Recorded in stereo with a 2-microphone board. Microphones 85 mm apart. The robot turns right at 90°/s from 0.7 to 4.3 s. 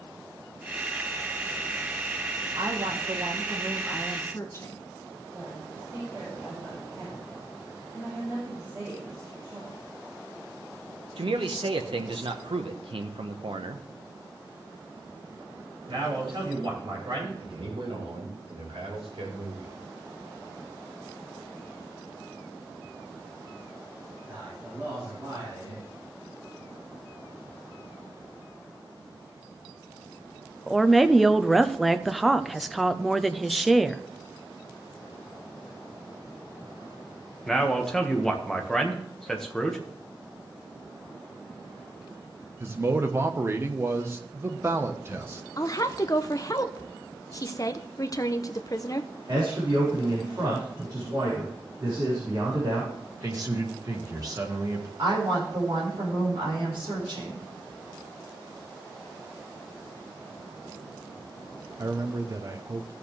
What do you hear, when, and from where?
2.6 s a woman speaking: 125° right, 2.0 m; by 4.8 s 30° left, 2.0 m
5.3 s a woman speaking: 30° right (ahead or behind), 5.5 m
11.2 s a man speaking: 80° right, 1.2 m
15.9 s a man speaking: 60° right (ahead or behind), 6.5 m
17.4 s a man speaking: 85° right, 4 m
24.3 s a man speaking: 30° right (ahead or behind), 4.5 m
30.7 s a woman speaking: centre (ahead or behind), 0.5 m
37.5 s a man speaking: 5° left (ahead or behind), 1.6 m
42.6 s a man speaking: 25° right (ahead or behind), 1.1 m
45.6 s a woman speaking: 40° left (ahead or behind), 0.8 m
49.3 s a man speaking: 45° right (ahead or behind), 4 m
53.2 s a man speaking: 45° right (ahead or behind), 1.9 m
55.0 s a woman speaking: 60° right (ahead or behind), 5 m
61.8 s a man speaking: 40° right (ahead or behind), 0.8 m